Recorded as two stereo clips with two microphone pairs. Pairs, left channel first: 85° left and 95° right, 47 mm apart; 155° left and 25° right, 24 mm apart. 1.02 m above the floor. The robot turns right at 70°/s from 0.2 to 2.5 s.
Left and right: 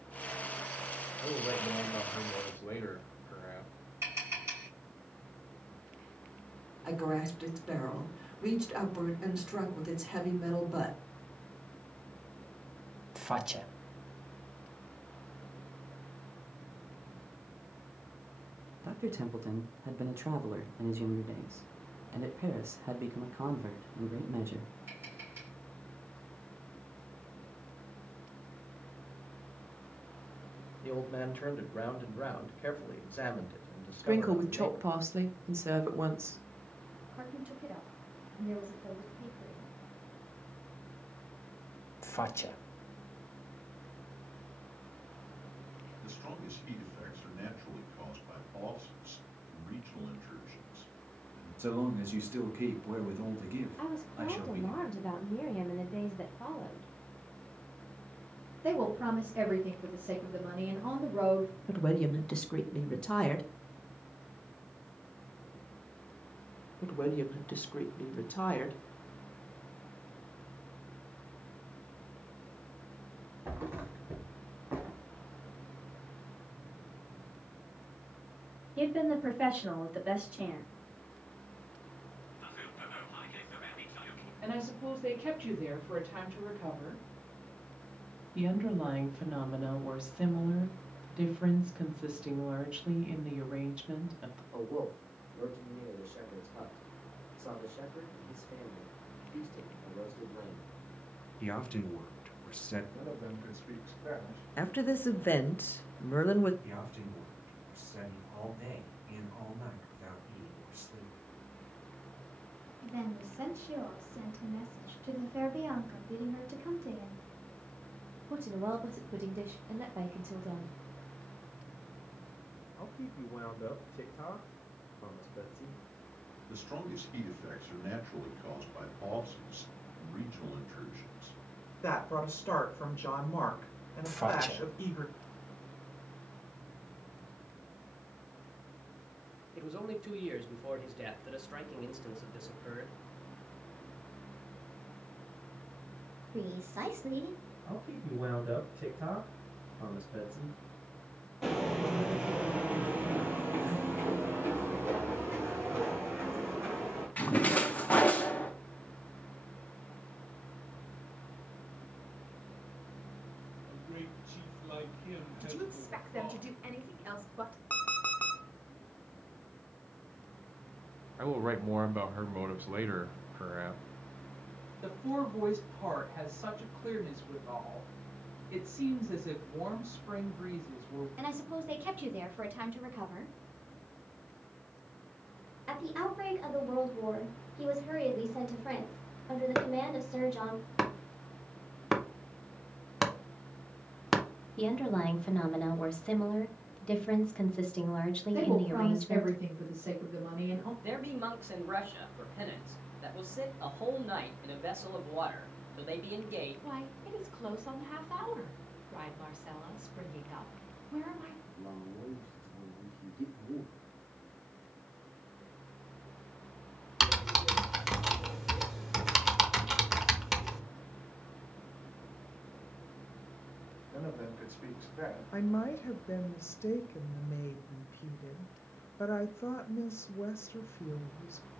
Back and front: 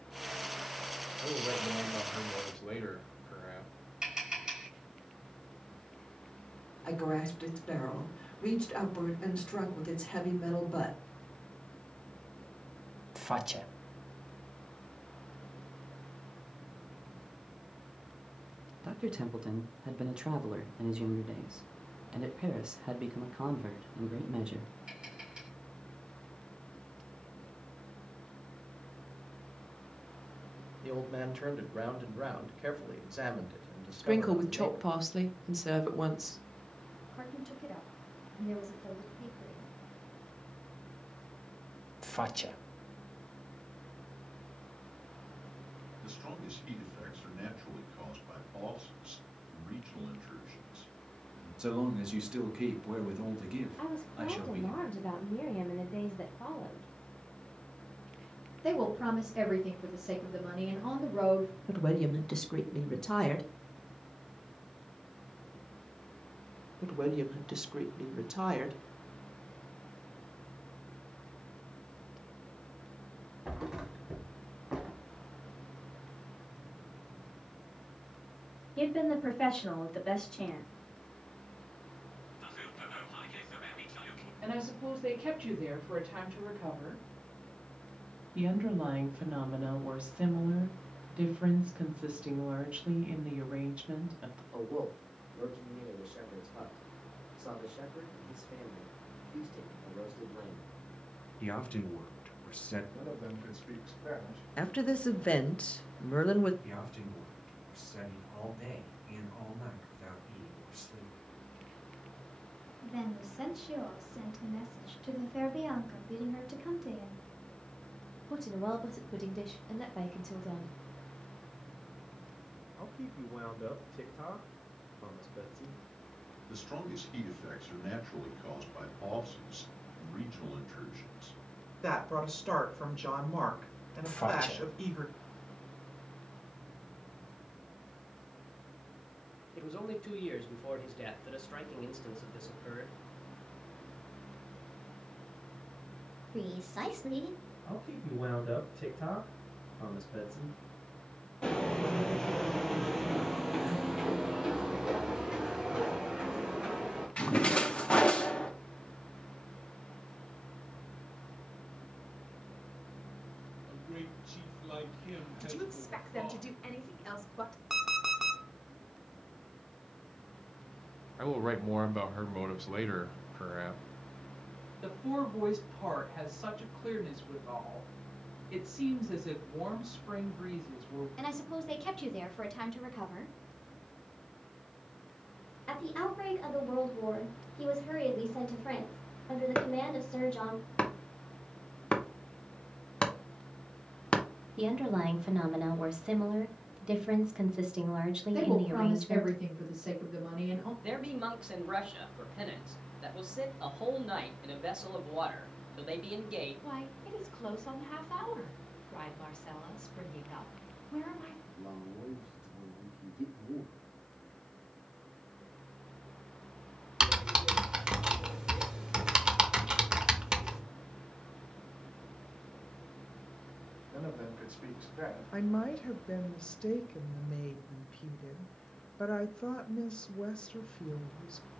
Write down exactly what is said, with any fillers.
I will write more about her motives later, perhaps. I grasped its barrel, reached upward, and struck with its heavy metal butt. Faccia. Doctor Templeton had been a traveler in his younger days, and at Paris had become a convert in great measure. The old man turned it round and round, carefully examined it, and discovered... Sprinkle with chopped parsley and serve at once. Carton took it up, and there was a folded paper in it. Faccia. The strongest heat effects are naturally caused by pulses and regional intrusions. So long as you still keep wherewithal to give, I was quite I shall alarmed be... about Miriam in the days that followed. They will promise everything for the sake of the money, and on the road... But William discreetly retired. But William had discreetly retired. Give them the professional with the best chance. And I suppose they kept you there for a time to recover? The underlying phenomena were similar, difference consisting largely in the arrangement of... A wolf, lurking near the shepherd's hut, saw the shepherd and his family feasting on roasted lamb. He often worked or set... None of them could speak Spanish. After this event, Merlin would... He often worked or studied all day and all night without eating or sleeping. Then Lucentio sent a message to the fair Bianca, bidding her to come to him. Put in a well-buttered pudding dish and let bake until done. I'll keep you wound up, Tick-Tock, promised Betsy. The strongest heat effects are naturally caused by pulses and regional intrusions. That brought a start from John Mark and a flash of eager... It was only two years before his death that a striking instance of this occurred. Precisely. I'll keep you wound up, Tick-Tock, promised Betsy. A great chief like him. Did you expect them to do anything else but... I will write more about her motives later, perhaps. The four-voiced part has such a clearness withal. It seems as if warm spring breezes were... And I suppose they kept you there for a time to recover? At the outbreak of the World War, he was hurriedly sent to France, under the command of Sir John... The underlying phenomena were similar, difference consisting largely they in the arrangement... everything for the sake of the money and home. There be monks in Russia, for penance, that will sit a whole night in a vessel of water, till they be engaged. Why, it is close on the half hour, cried Marcella, springing up. Where am I? Long ways to get water. None of them could speak Spanish. I might have been mistaken, the maid repeated, but I thought Miss Westerfield was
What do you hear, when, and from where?
1.2 s a man speaking: 25° left, 1.5 m; by 3.7 s 115° left, 1.5 m
4.0 s tapping: 90° right, 4 m
6.8 s a woman speaking: 165° right, 1.9 m
13.2 s a man speaking: 50° right, 0.6 m
18.8 s a man speaking: 80° right, 0.6 m
24.9 s tapping: 75° right, 3.5 m
30.8 s a man speaking: 35° left, 0.9 m
34.0 s a woman speaking: 110° right, 0.7 m
37.1 s a woman speaking: 135° right, 0.9 m
42.0 s a man speaking: 75° left, 0.5 m
46.0 s a man speaking: 75° right, 3 m
51.6 s a man speaking: 80° right, 1.1 m
53.8 s a woman speaking: 155° left, 0.6 m
58.6 s a woman speaking: 100° right, 1.1 m
61.7 s a woman speaking: 130° left, 0.6 m
66.8 s a woman speaking: 35° left, 0.8 m
73.5 s a thud: 90° right, 1.5 m
78.8 s a woman speaking: 145° right, 2.5 m
82.4 s whispering: 120° left, 0.5 m
84.4 s a woman speaking: 55° right, 2.5 m
88.3 s a woman speaking: 30° right, 1.4 m
94.5 s a man speaking: 85° right, 3.5 m
101.4 s a man speaking: 150° left, 0.7 m
102.9 s a man speaking: 85° right, 1.9 m
104.6 s a woman speaking: 125° left, 0.5 m
106.6 s a man speaking: 125° right, 3 m
112.8 s a woman speaking: 105° right, 1.8 m
118.3 s a woman speaking: 125° right, 0.6 m
122.8 s a man speaking: 90° left, 0.6 m
126.5 s a man speaking: 130° right, 2 m
131.8 s a man speaking: 85° left, 1.1 m
134.1 s a man speaking: 175° left, 1.0 m
139.6 s a man speaking: 160° right, 1.0 m
146.3 s a woman speaking: 110° right, 1.1 m
147.7 s a man speaking: 150° right, 3.5 m
151.4 s footsteps: straight behind, 1.4 m; by 157.1 s 80° right, 3.5 m
157.2 s a splash: 135° left, 0.6 m
163.7 s a man speaking: 95° right, 2.5 m
165.4 s a woman speaking: 140° right, 1.0 m
167.7 s an alarm clock: 40° left, 0.8 m
171.2 s a man speaking: 120° right, 0.5 m
174.8 s a woman speaking: 105° right, 2.5 m
181.2 s a woman speaking: 135° right, 1.2 m
185.7 s a woman speaking: 165° right, 2 m
189.6 s chopping: straight behind, 0.6 m
194.6 s a woman speaking: 15° left, 0.8 m
198.3 s a woman speaking: 100° right, 2.5 m
200.8 s a man speaking: 70° right, 1.3 m
206.6 s a woman speaking: 160° right, 1.3 m
211.5 s a man speaking: 85° right, 3 m
217.0 s typing on a keyboard: 15° right, 0.8 m
223.9 s a man speaking: 50° right, 2 m
225.3 s a woman speaking: 105° left, 0.6 m